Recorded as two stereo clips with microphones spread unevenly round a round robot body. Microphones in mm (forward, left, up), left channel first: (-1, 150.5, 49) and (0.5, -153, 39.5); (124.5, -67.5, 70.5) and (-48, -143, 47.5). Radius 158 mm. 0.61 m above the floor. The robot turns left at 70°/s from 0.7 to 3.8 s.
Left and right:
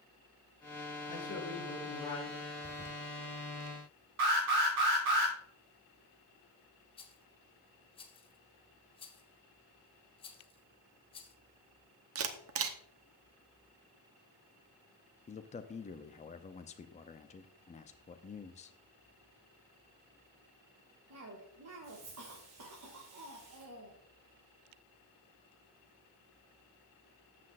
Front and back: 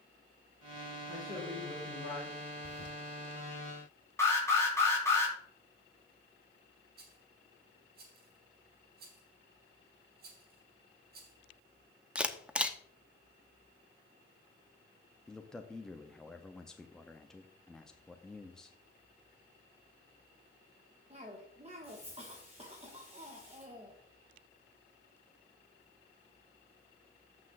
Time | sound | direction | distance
1.1 | a man speaking | 155° left | 5 m
2.6 | a toilet flushing | 30° left | 0.9 m
4.2 | an alarm | 55° right | 4.5 m
7.0 | a rattle | 165° left | 1.0 m
12.2 | a camera shutter | 80° right | 0.9 m
15.3 | a man speaking | 125° left | 0.6 m
21.1 | a cough | 110° right | 1.6 m